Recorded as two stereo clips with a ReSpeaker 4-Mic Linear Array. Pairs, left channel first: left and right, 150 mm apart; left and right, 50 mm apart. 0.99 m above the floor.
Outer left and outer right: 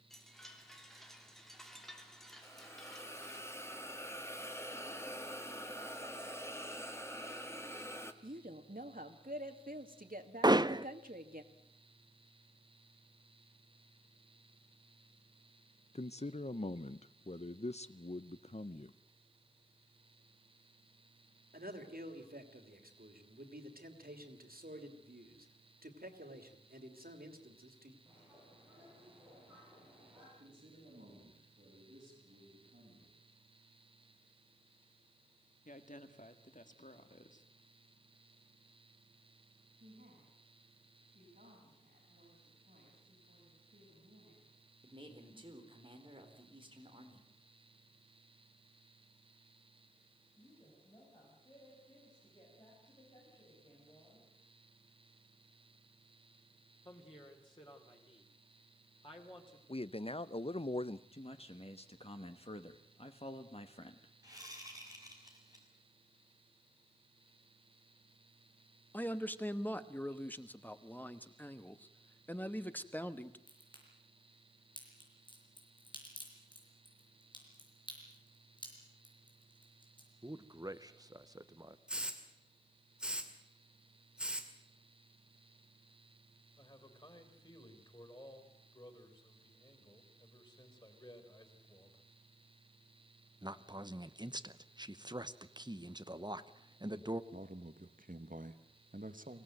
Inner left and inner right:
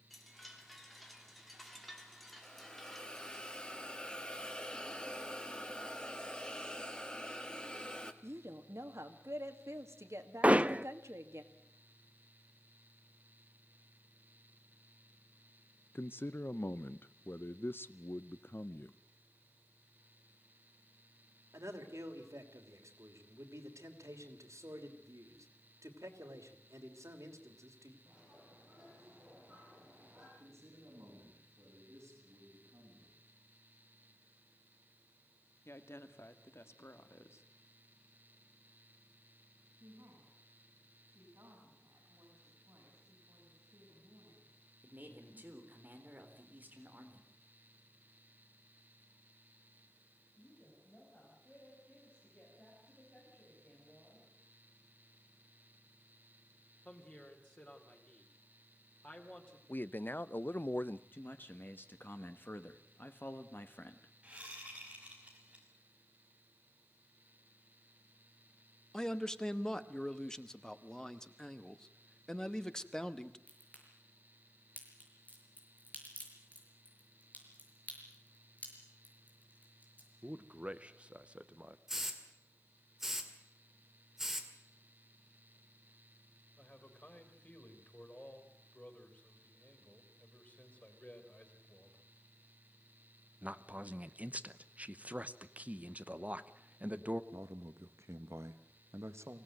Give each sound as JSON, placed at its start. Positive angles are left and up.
{"t": 0.1, "sound": "a chime", "side_deg": 0, "distance_m": 2.5}
{"t": 2.4, "sound": "a hiss", "side_deg": 20, "distance_m": 1.5}
{"t": 8.2, "sound": "a woman speaking", "side_deg": -70, "distance_m": 2.0}
{"t": 10.4, "sound": "hammering", "side_deg": -25, "distance_m": 0.5}
{"t": 15.9, "sound": "a man speaking", "side_deg": 45, "distance_m": 0.5}
{"t": 21.5, "sound": "a man speaking", "side_deg": -85, "distance_m": 3.0}
{"t": 28.1, "sound": "a bird", "side_deg": -15, "distance_m": 9.5}
{"t": 30.4, "sound": "a man speaking", "side_deg": -60, "distance_m": 8.0}
{"t": 35.6, "sound": "a woman speaking", "side_deg": 60, "distance_m": 1.6}
{"t": 39.8, "sound": "a woman speaking", "side_deg": -65, "distance_m": 7.0}
{"t": 44.8, "sound": "a man speaking", "side_deg": -35, "distance_m": 4.0}
{"t": 50.4, "sound": "a woman speaking", "side_deg": 30, "distance_m": 6.0}
{"t": 56.9, "sound": "a woman speaking", "side_deg": 35, "distance_m": 2.5}
{"t": 59.7, "sound": "a man speaking", "side_deg": 40, "distance_m": 0.5}
{"t": 61.1, "sound": "a man speaking", "side_deg": 45, "distance_m": 1.1}
{"t": 64.2, "sound": "a whoosh", "side_deg": -25, "distance_m": 5.5}
{"t": 68.9, "sound": "a man speaking", "side_deg": 10, "distance_m": 1.1}
{"t": 73.5, "sound": "a crack", "side_deg": 30, "distance_m": 6.0}
{"t": 80.2, "sound": "a man speaking", "side_deg": -25, "distance_m": 0.8}
{"t": 81.9, "sound": "a hiss", "side_deg": -5, "distance_m": 2.0}
{"t": 86.6, "sound": "a man speaking", "side_deg": 30, "distance_m": 4.0}
{"t": 93.4, "sound": "a man speaking", "side_deg": -30, "distance_m": 0.9}
{"t": 97.3, "sound": "a man speaking", "side_deg": -65, "distance_m": 1.1}